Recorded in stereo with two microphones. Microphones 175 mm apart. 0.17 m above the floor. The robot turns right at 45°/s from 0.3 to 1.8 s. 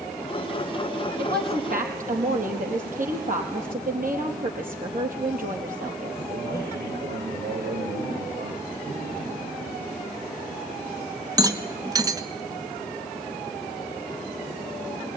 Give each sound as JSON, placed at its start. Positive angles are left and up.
{"t": 1.2, "sound": "a woman speaking", "side_deg": -75, "distance_m": 4.5}
{"t": 6.3, "sound": "a man speaking", "side_deg": -80, "distance_m": 7.5}
{"t": 11.4, "sound": "a rattle", "side_deg": -25, "distance_m": 1.2}